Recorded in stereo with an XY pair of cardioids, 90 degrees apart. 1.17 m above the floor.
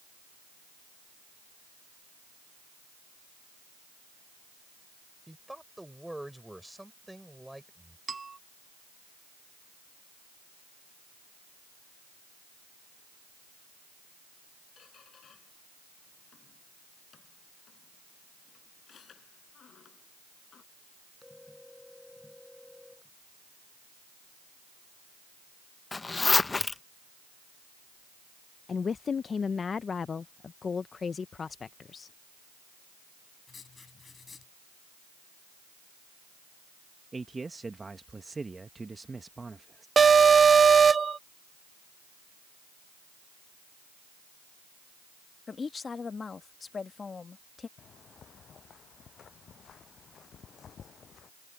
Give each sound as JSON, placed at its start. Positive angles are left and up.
{"t": 5.3, "sound": "a man speaking", "azimuth_deg": -5}
{"t": 8.1, "sound": "a bell", "azimuth_deg": -30}
{"t": 14.8, "sound": "a squeak", "azimuth_deg": 60}
{"t": 21.2, "sound": "a phone ringing", "azimuth_deg": 10}
{"t": 25.9, "sound": "a zipper", "azimuth_deg": 25}
{"t": 28.7, "sound": "a woman speaking", "azimuth_deg": 45}
{"t": 33.5, "sound": "writing", "azimuth_deg": 40}
{"t": 37.1, "sound": "a man speaking", "azimuth_deg": -25}
{"t": 40.0, "sound": "an alarm", "azimuth_deg": -40}
{"t": 45.5, "sound": "a woman speaking", "azimuth_deg": 40}
{"t": 47.8, "sound": "footsteps", "azimuth_deg": 60}